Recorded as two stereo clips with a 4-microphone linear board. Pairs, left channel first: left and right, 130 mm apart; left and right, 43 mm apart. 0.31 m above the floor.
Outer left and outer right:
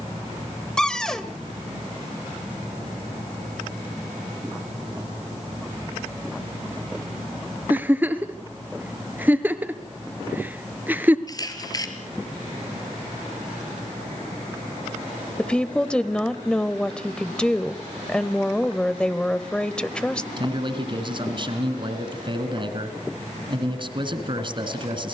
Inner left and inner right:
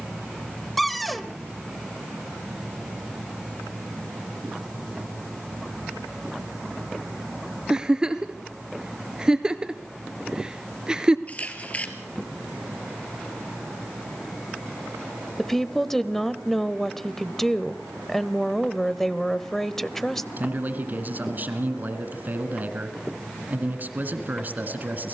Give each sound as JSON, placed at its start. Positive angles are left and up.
{"t": 0.8, "sound": "a cupboard door", "side_deg": 5, "distance_m": 1.2}
{"t": 7.7, "sound": "a giggle", "side_deg": -15, "distance_m": 1.2}
{"t": 11.3, "sound": "a camera shutter", "side_deg": 30, "distance_m": 2.0}
{"t": 15.4, "sound": "a woman speaking", "side_deg": 5, "distance_m": 1.0}
{"t": 20.4, "sound": "a man speaking", "side_deg": -40, "distance_m": 2.5}